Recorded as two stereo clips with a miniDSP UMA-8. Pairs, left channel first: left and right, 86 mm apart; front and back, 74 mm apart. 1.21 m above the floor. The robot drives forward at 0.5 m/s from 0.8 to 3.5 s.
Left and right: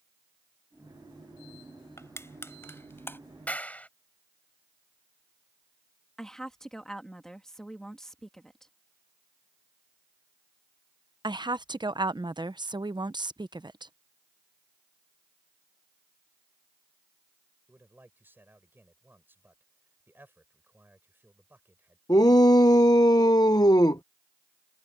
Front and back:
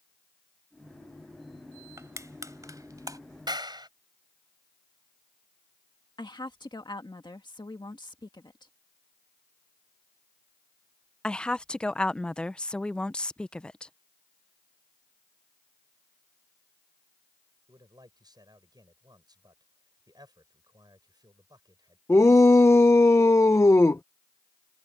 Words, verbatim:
I have to go out, Mother, so we won't speak of it. I have to go out, Mother, so we won't speak of it. He would have liked to set out again at once, but the effort required to fill the bucket had... Ooh!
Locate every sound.
2.0 s crushing: 140° left; by 3.2 s 150° left
3.5 s a clap: 165° left
6.2 s a woman speaking: 5° left
11.2 s a woman speaking: 75° right
17.7 s a man speaking: 155° right
22.1 s a shout: 50° left